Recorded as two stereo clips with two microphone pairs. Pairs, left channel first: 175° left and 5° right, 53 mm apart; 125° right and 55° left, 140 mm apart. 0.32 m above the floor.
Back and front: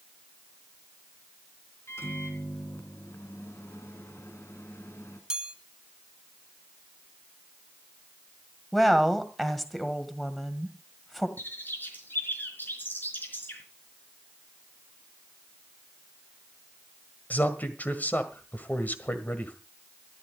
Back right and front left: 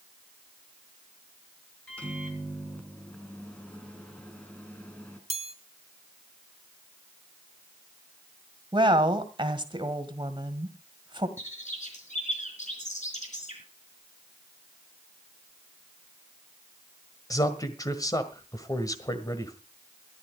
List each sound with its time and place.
1.9 s a microwave: 155° left, 2 m
5.3 s a chime: 70° left, 1.3 m
8.7 s a woman speaking: 90° left, 1.6 m
11.4 s a bird: 140° right, 4 m
17.3 s a man speaking: 170° right, 1.6 m